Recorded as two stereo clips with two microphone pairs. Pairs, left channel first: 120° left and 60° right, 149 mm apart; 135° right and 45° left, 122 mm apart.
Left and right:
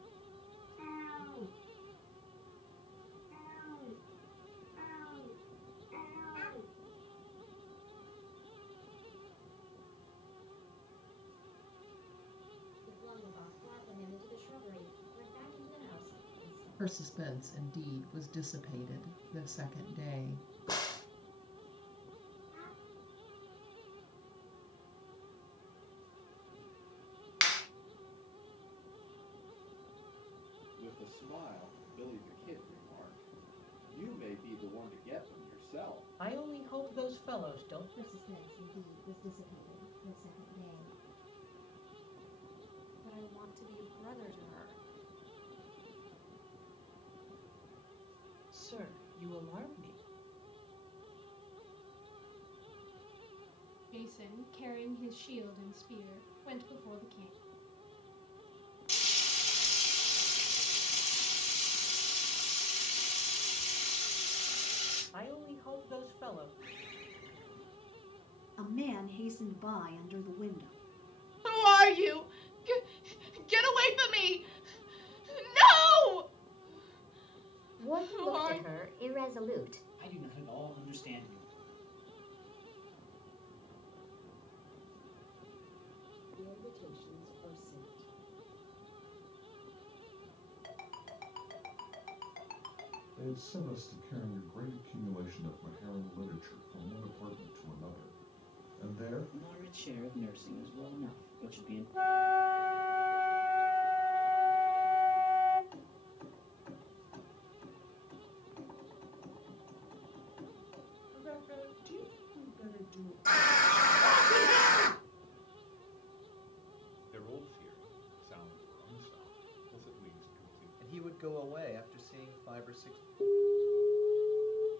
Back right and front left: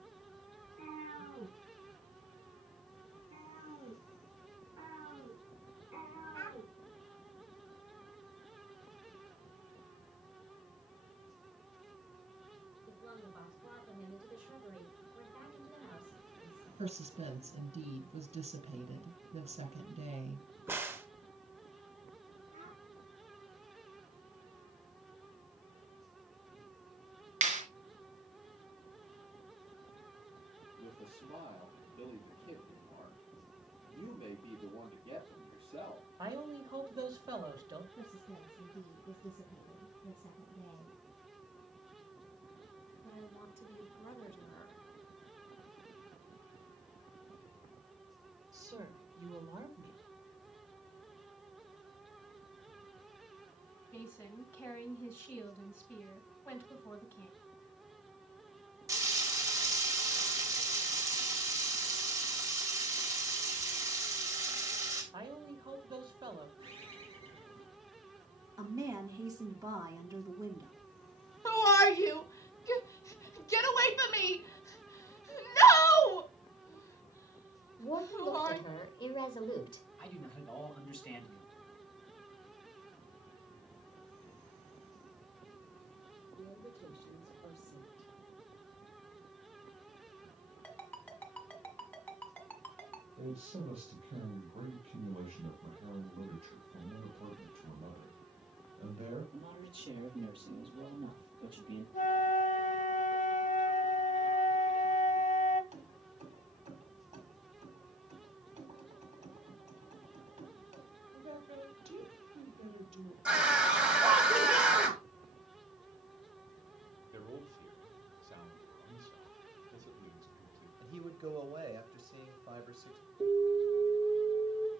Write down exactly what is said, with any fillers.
Her suspense, indeed, was dissipated the second day. With a smile, Billy the Kid remarked, "You may be the one to get them yourself." I only hope those fellows don't. Her suspense, indeed, was dissipated the second day. But I want to be a brother to her. Sir, you alarm me. Jason, carrying his shield and spear, went before the king. I only hope those fellows. A man hastened by under the window. Who are you? Get, get away from me! No! Warden looked at her, irresolute. I do not at all understand you. The invitations are sent. They have sent us to carry a great accumulation of Maharan literature from one apartment to another. And there? A moderate share of nursing is well enough, but should be in... Rebecca, do you think we'd better do it? Their old theory, sound or unsound, was at least complete. And he would go away after seeing five or six...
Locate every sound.
0.6 s a cat meowing: 40° left, 4.5 m; by 6.7 s 125° left, 5 m
6.3 s a child speaking: 155° left, 2.0 m
12.9 s a woman speaking: 125° left, 5 m
16.8 s a woman speaking: 30° left, 2 m
20.7 s a crack: 95° left, 0.8 m
22.5 s a child speaking: 45° left, 4.5 m
27.4 s a clap: 35° left, 2.5 m
30.8 s a man speaking: 90° left, 6.5 m
36.2 s a man speaking: 75° left, 1.3 m
38.0 s a woman speaking: 145° left, 4 m
43.0 s a woman speaking: 175° left, 1.0 m
48.5 s a woman speaking: 25° left, 1.2 m
53.9 s a woman speaking: 150° left, 2 m
58.9 s frying: 95° left, 1.9 m
65.1 s a man speaking: 55° left, 1.0 m
66.6 s a bird: 90° left, 5.5 m
68.6 s a woman speaking: 100° left, 2.5 m
71.5 s a shout: 140° right, 0.9 m
77.8 s a woman speaking: 130° right, 1.0 m
80.0 s a man speaking: 145° left, 2.5 m
86.4 s a woman speaking: 80° left, 6 m
90.6 s a ringtone: 145° left, 1.6 m
93.2 s a man speaking: 55° left, 2.5 m
99.3 s a man speaking: 95° left, 6.5 m
101.9 s a flute: 135° right, 0.5 m
105.7 s keys jangling: 45° left, 1.4 m
111.1 s a woman speaking: 50° left, 1.4 m
113.2 s a scream: 125° left, 1.7 m
117.1 s a man speaking: 60° left, 1.0 m
120.8 s a man speaking: 20° left, 1.2 m
123.2 s an alarm: 100° left, 3 m